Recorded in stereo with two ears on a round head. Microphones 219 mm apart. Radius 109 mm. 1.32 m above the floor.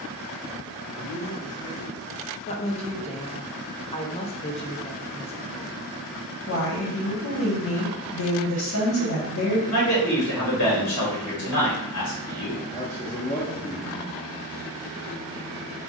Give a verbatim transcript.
But would you dare? I must bid you welcome, Miss Mary. Why, if you will believe me, they were the sons of that very... Can I get leave to have a bed and shelter here tonight? Ask for you. Absolutely.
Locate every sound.
0.9 s a man speaking: 60° left (ahead or behind), 1.4 m
2.5 s a woman speaking: 25° left (ahead or behind), 0.6 m
6.5 s a woman speaking: 55° left (ahead or behind), 1.3 m
9.7 s a man speaking: 80° left, 1.7 m
12.7 s a man speaking: 25° left (ahead or behind), 0.7 m